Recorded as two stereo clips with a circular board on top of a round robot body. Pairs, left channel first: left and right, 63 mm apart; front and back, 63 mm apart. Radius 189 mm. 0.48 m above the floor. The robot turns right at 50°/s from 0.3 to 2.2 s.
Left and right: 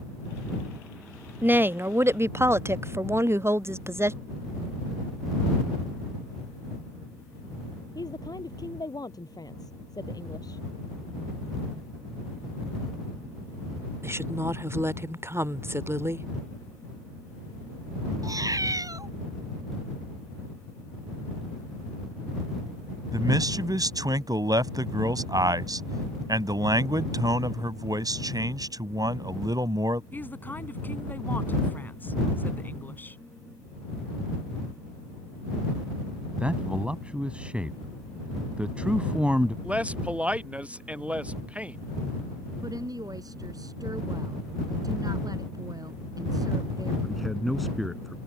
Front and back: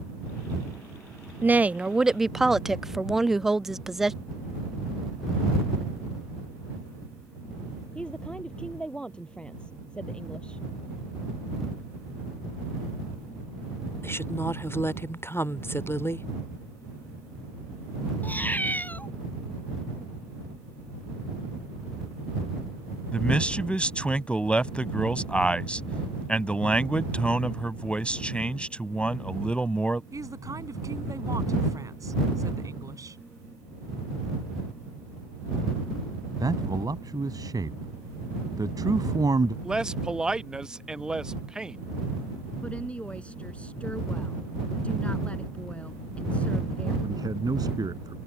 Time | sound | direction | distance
1.4 | a woman speaking | 135° right | ?
8.0 | a woman speaking | 75° left | ?
14.0 | a woman speaking | 45° right | ?
18.2 | a cat meowing | 60° right | ?
23.1 | a man speaking | 70° right | ?
30.1 | a woman speaking | 150° left | ?
36.4 | a man speaking | 165° right | ?
39.6 | a man speaking | 120° right | ?
42.6 | a woman speaking | 70° right | ?
47.0 | a man speaking | straight behind | ?